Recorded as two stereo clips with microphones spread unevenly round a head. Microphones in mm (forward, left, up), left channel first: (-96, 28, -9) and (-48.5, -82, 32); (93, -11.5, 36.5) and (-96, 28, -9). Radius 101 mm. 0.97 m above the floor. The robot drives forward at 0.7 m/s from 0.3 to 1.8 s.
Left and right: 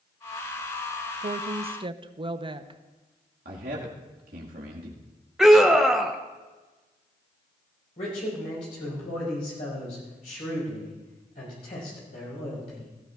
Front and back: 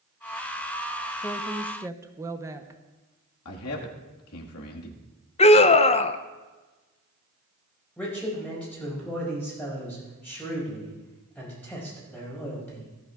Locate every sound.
1.2 s a woman speaking: 95° right, 0.8 m; by 2.8 s 120° right, 1.0 m
3.5 s a man speaking: 30° right, 2.0 m
5.4 s a scream: 50° left, 0.7 m
8.0 s a man speaking: 70° left, 5.5 m